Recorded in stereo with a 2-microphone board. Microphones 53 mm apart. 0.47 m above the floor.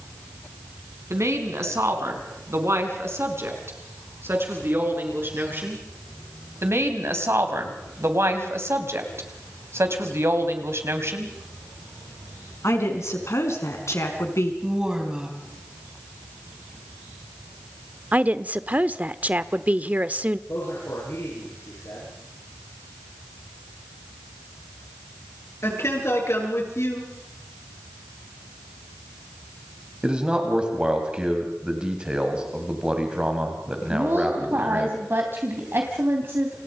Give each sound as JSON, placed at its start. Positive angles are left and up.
{"t": 1.1, "sound": "a woman speaking", "side_deg": -75, "distance_m": 4.0}
{"t": 6.6, "sound": "a woman speaking", "side_deg": -60, "distance_m": 3.5}
{"t": 12.6, "sound": "a woman speaking", "side_deg": 70, "distance_m": 4.5}
{"t": 14.6, "sound": "a woman speaking", "side_deg": -15, "distance_m": 4.0}
{"t": 18.1, "sound": "a woman speaking", "side_deg": -30, "distance_m": 0.9}
{"t": 20.5, "sound": "a man speaking", "side_deg": 75, "distance_m": 9.5}
{"t": 25.6, "sound": "a man speaking", "side_deg": 65, "distance_m": 9.0}
{"t": 30.0, "sound": "a man speaking", "side_deg": -20, "distance_m": 3.5}
{"t": 33.9, "sound": "a woman speaking", "side_deg": -50, "distance_m": 3.0}